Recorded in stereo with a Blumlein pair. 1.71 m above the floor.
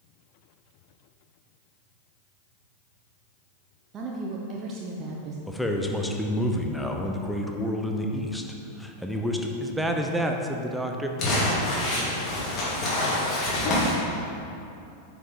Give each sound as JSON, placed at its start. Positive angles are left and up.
{"t": 3.9, "sound": "a woman speaking", "azimuth_deg": -30, "distance_m": 0.8}
{"t": 5.5, "sound": "a man speaking", "azimuth_deg": 0, "distance_m": 0.8}
{"t": 9.6, "sound": "a man speaking", "azimuth_deg": -5, "distance_m": 0.7}
{"t": 11.2, "sound": "crumpling", "azimuth_deg": 30, "distance_m": 2.5}